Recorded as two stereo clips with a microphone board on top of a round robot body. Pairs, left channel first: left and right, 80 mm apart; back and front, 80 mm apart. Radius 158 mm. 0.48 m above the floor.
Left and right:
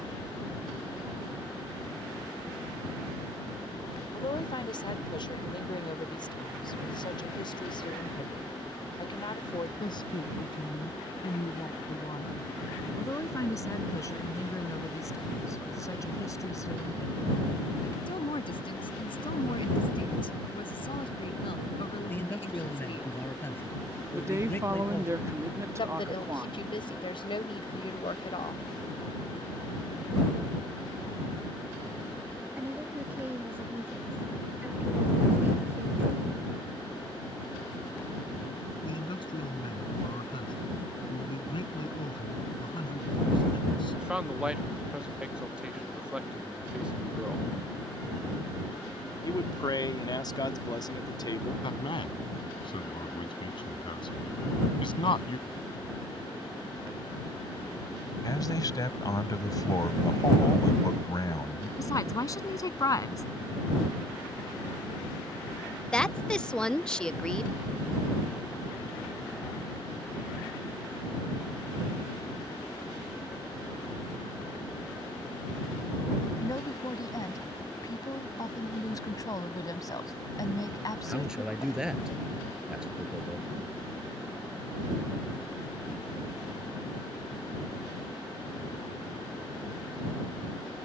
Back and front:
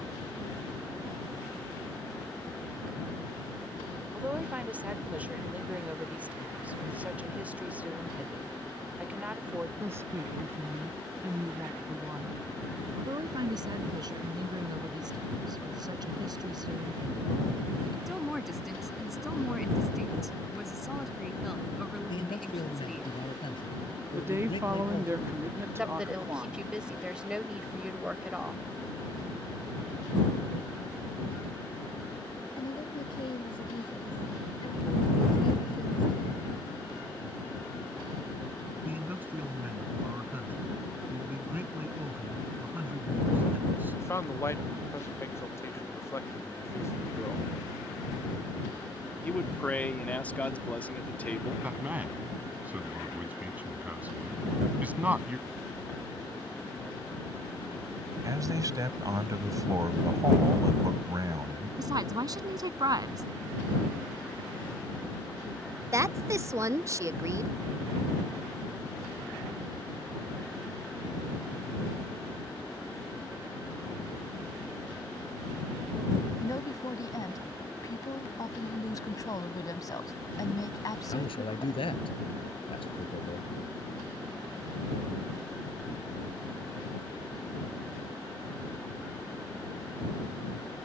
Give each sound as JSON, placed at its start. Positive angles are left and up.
{"t": 4.1, "sound": "a woman speaking", "azimuth_deg": 75}
{"t": 9.8, "sound": "a woman speaking", "azimuth_deg": 60}
{"t": 13.0, "sound": "a woman speaking", "azimuth_deg": 40}
{"t": 18.1, "sound": "a woman speaking", "azimuth_deg": 90}
{"t": 22.1, "sound": "a man speaking", "azimuth_deg": 155}
{"t": 24.1, "sound": "a woman speaking", "azimuth_deg": -50}
{"t": 25.8, "sound": "a woman speaking", "azimuth_deg": 80}
{"t": 32.6, "sound": "a woman speaking", "azimuth_deg": -160}
{"t": 38.8, "sound": "a man speaking", "azimuth_deg": 70}
{"t": 44.0, "sound": "a man speaking", "azimuth_deg": -160}
{"t": 49.2, "sound": "a man speaking", "azimuth_deg": 110}
{"t": 51.6, "sound": "a man speaking", "azimuth_deg": 75}
{"t": 58.2, "sound": "a man speaking", "azimuth_deg": 50}
{"t": 61.8, "sound": "a woman speaking", "azimuth_deg": 45}
{"t": 65.9, "sound": "a woman speaking", "azimuth_deg": 15}
{"t": 76.4, "sound": "a woman speaking", "azimuth_deg": 135}
{"t": 81.1, "sound": "a man speaking", "azimuth_deg": -170}